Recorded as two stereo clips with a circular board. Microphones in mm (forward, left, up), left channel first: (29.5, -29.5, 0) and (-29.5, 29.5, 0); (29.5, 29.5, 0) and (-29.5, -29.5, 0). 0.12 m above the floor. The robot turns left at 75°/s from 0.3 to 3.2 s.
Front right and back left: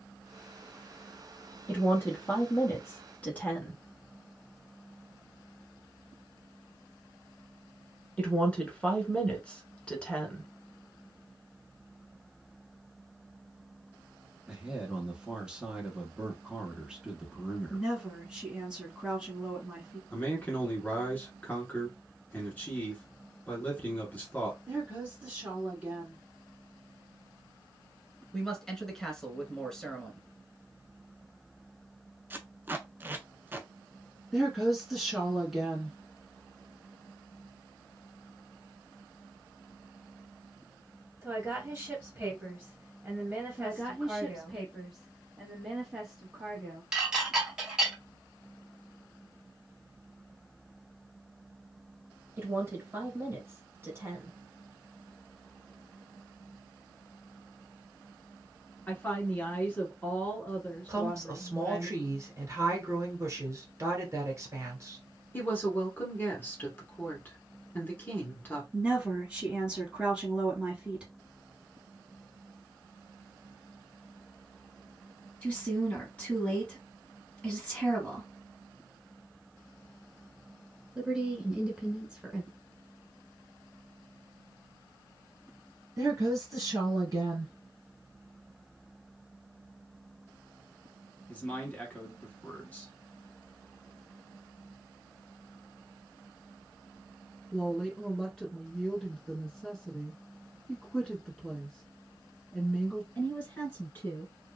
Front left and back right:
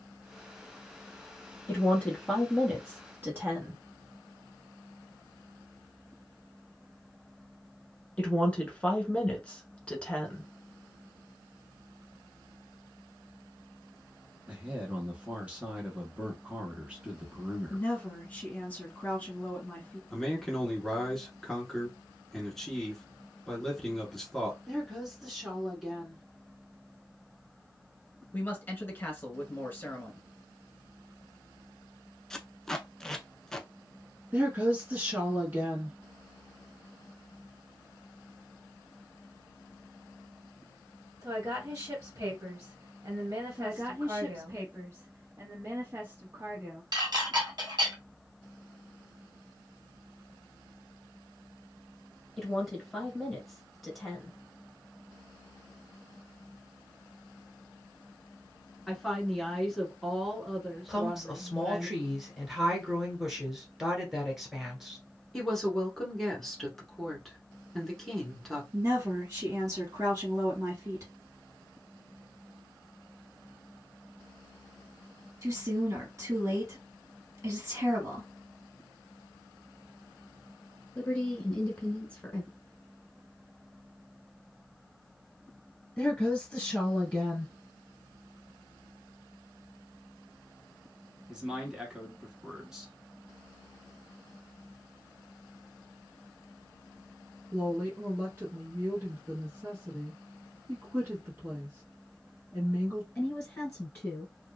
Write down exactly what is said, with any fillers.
It wanted five minutes to ten. It wanted five minutes to ten. Ahead on the far side of a burnt corridor stood the perimeter. Never, she answered, crouching low at my feet. A man can only rise, conquer, and achieve by lifting up his thought. There goes the shawl again. We must enter the castle with more ceremony. There goes the shawl again. So I got his ship's papers and the manifest so I got of his cargo. ship's papers and the manifest of cargo. It wanted five minutes to ten. I find the eyes of all others. Clumps of small trees and high-growing bushes dotted that expanse. He was a welcome guest at the court, and the king talked. Never, she answered, crouching low at my feet. Too soon or too late? It is terrible. Liberty and independence forever. There goes the shawl again. His mind echoed with words. Slowly and reluctantly yielding to the necessity, he quitted the place and mingled. And he was handsome too,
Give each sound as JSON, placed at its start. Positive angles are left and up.
{"t": 1.7, "sound": "a woman speaking", "azimuth_deg": 15, "distance_m": 1.3}
{"t": 8.2, "sound": "a woman speaking", "azimuth_deg": 0, "distance_m": 1.1}
{"t": 14.5, "sound": "a man speaking", "azimuth_deg": -170, "distance_m": 1.0}
{"t": 17.7, "sound": "a woman speaking", "azimuth_deg": 80, "distance_m": 1.5}
{"t": 20.1, "sound": "a man speaking", "azimuth_deg": -35, "distance_m": 1.1}
{"t": 24.7, "sound": "a woman speaking", "azimuth_deg": 135, "distance_m": 1.2}
{"t": 28.3, "sound": "a man speaking", "azimuth_deg": 30, "distance_m": 1.1}
{"t": 32.3, "sound": "tape being pulled", "azimuth_deg": 120, "distance_m": 0.5}
{"t": 34.3, "sound": "a woman speaking", "azimuth_deg": -140, "distance_m": 1.3}
{"t": 41.2, "sound": "a woman speaking", "azimuth_deg": -165, "distance_m": 1.9}
{"t": 43.5, "sound": "a woman speaking", "azimuth_deg": -140, "distance_m": 1.2}
{"t": 46.9, "sound": "dishes clattering", "azimuth_deg": -145, "distance_m": 1.4}
{"t": 52.4, "sound": "a woman speaking", "azimuth_deg": 130, "distance_m": 1.7}
{"t": 58.9, "sound": "a woman speaking", "azimuth_deg": -40, "distance_m": 1.1}
{"t": 60.9, "sound": "a woman speaking", "azimuth_deg": 140, "distance_m": 1.3}
{"t": 65.3, "sound": "a woman speaking", "azimuth_deg": -35, "distance_m": 1.3}
{"t": 68.7, "sound": "a woman speaking", "azimuth_deg": -150, "distance_m": 2.0}
{"t": 75.4, "sound": "a woman speaking", "azimuth_deg": -115, "distance_m": 1.9}
{"t": 81.0, "sound": "a woman speaking", "azimuth_deg": 75, "distance_m": 1.0}
{"t": 86.0, "sound": "a woman speaking", "azimuth_deg": 115, "distance_m": 1.7}
{"t": 91.3, "sound": "a man speaking", "azimuth_deg": -65, "distance_m": 1.1}
{"t": 97.5, "sound": "a woman speaking", "azimuth_deg": -125, "distance_m": 1.2}
{"t": 103.2, "sound": "a woman speaking", "azimuth_deg": -20, "distance_m": 1.9}